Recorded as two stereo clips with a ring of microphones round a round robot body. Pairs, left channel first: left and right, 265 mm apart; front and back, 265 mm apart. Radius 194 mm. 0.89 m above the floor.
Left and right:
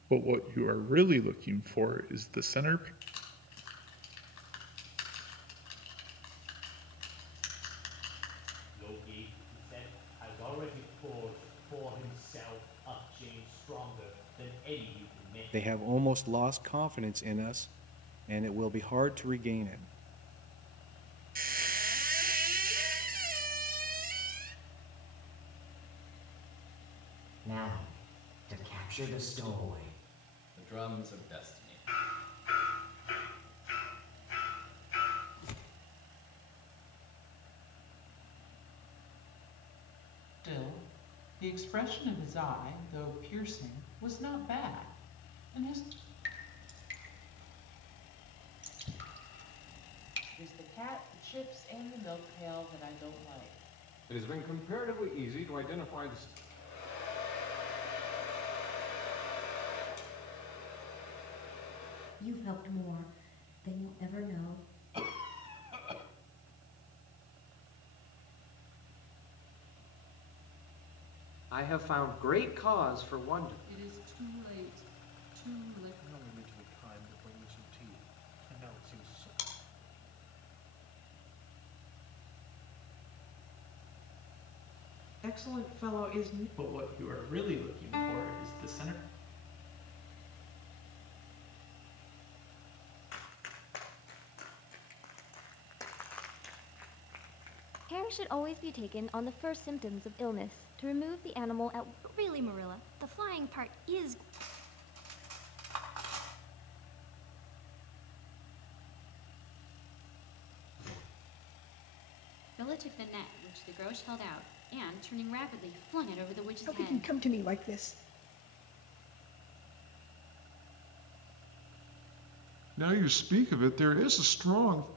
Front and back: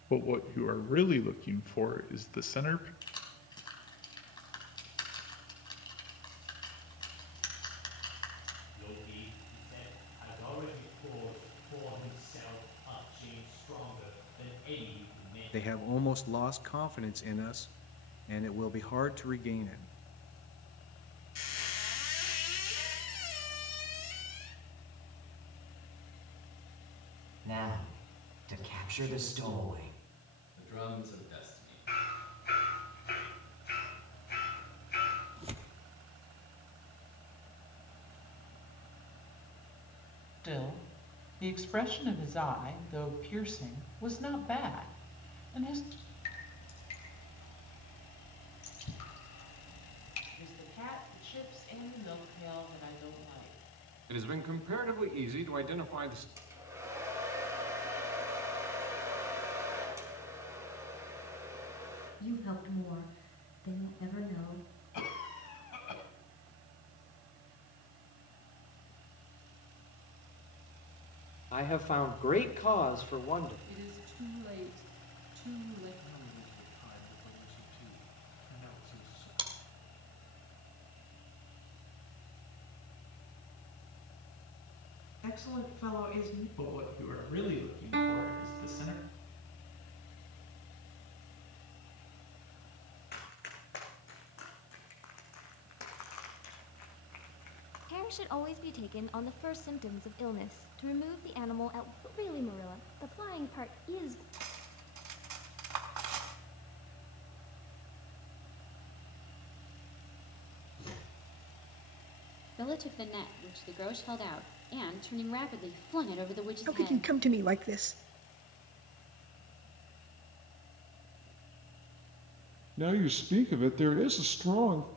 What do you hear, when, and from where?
0.1 s a man speaking: 45° right, 0.6 m
3.0 s keys jangling: 75° left, 4.5 m
8.8 s a man speaking: 5° left, 6 m
15.5 s a man speaking: 30° right, 0.5 m
21.4 s a squeak: 35° right, 0.6 m
27.4 s a man speaking: 175° right, 3.5 m
30.6 s a man speaking: 5° left, 7 m
31.9 s hammering: 50° left, 5 m
35.4 s tearing paper: 110° left, 1.9 m
40.4 s a woman speaking: 85° left, 4.5 m
45.9 s dripping: 45° right, 4 m
50.3 s a woman speaking: 10° left, 6.5 m
54.1 s a man speaking: 170° left, 2 m
56.4 s a hair dryer: 100° left, 6 m
62.2 s a woman speaking: 30° left, 7 m
64.9 s a cough: 20° right, 6.5 m
71.5 s a man speaking: 65° left, 2 m
73.7 s a woman speaking: 125° right, 1.8 m
76.0 s a man speaking: 5° right, 6 m
79.4 s chewing: 110° left, 3 m
85.2 s a woman speaking: 5° left, 9.5 m
86.6 s a man speaking: 5° right, 6 m
87.9 s a guitar: 130° left, 1.5 m
93.1 s running footsteps: 55° left, 5 m; by 97.8 s 20° right, 4.5 m
97.9 s a woman speaking: 5° left, 0.9 m
102.0 s a woman speaking: 80° right, 0.6 m
104.3 s cutlery clinking: 140° right, 1.0 m
110.8 s tearing paper: 70° left, 8.5 m
112.6 s a woman speaking: 75° left, 2 m
116.7 s a man speaking: 145° left, 0.7 m
122.8 s a man speaking: 110° right, 0.7 m